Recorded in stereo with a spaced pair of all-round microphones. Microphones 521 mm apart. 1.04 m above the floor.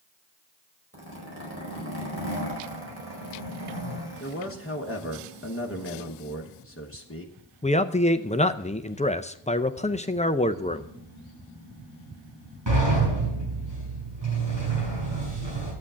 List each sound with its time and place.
0.9 s a zipper: 25° right (ahead or behind), 4.5 m
4.2 s a man speaking: 25° left (ahead or behind), 1.1 m
7.6 s a man speaking: 15° left (ahead or behind), 0.6 m
12.7 s a sliding door: 55° right (ahead or behind), 6.5 m